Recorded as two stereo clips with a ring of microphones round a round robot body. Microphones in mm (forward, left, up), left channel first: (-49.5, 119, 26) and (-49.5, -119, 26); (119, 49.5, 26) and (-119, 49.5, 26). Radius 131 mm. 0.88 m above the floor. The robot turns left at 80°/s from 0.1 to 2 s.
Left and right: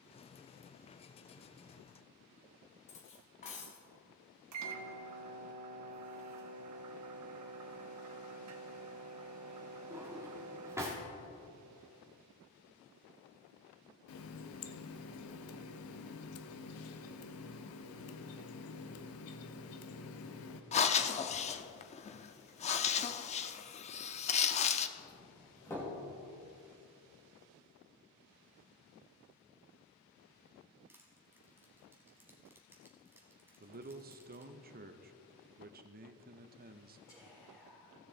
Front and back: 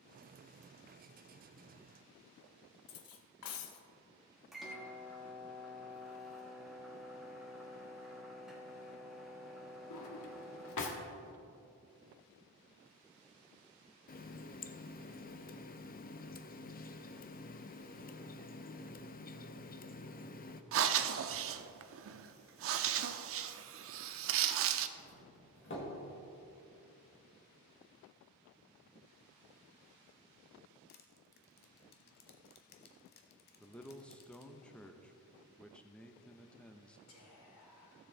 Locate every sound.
2.9 s cutlery clinking: 25° left, 0.8 m
4.5 s a microwave: 90° right, 0.9 m
9.9 s a drawer: 10° right, 1.2 m
14.1 s a running tap: 55° left, 0.6 m
20.7 s breathing: 150° left, 0.6 m
25.0 s a doorbell: 15° left, 2 m
30.9 s crushing: 15° right, 0.8 m
33.6 s a man speaking: 85° right, 0.5 m
37.1 s whispering: 10° left, 4 m